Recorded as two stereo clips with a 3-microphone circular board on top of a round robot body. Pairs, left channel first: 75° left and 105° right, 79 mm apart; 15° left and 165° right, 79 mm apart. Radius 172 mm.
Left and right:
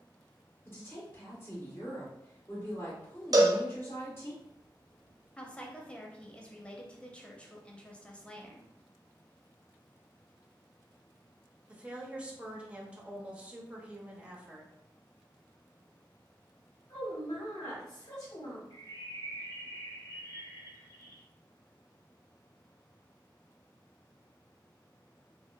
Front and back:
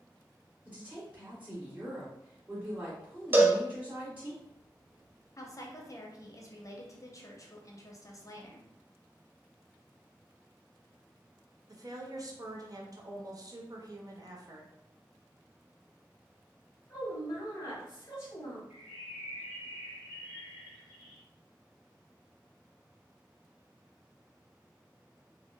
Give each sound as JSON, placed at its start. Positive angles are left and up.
{"t": 0.7, "sound": "a woman speaking", "azimuth_deg": 125, "distance_m": 1.7}
{"t": 3.3, "sound": "a cowbell", "azimuth_deg": -110, "distance_m": 0.6}
{"t": 5.4, "sound": "a woman speaking", "azimuth_deg": 5, "distance_m": 0.8}
{"t": 11.7, "sound": "a woman speaking", "azimuth_deg": -175, "distance_m": 0.8}
{"t": 16.9, "sound": "a woman speaking", "azimuth_deg": 60, "distance_m": 1.4}
{"t": 18.7, "sound": "a bird", "azimuth_deg": 115, "distance_m": 1.9}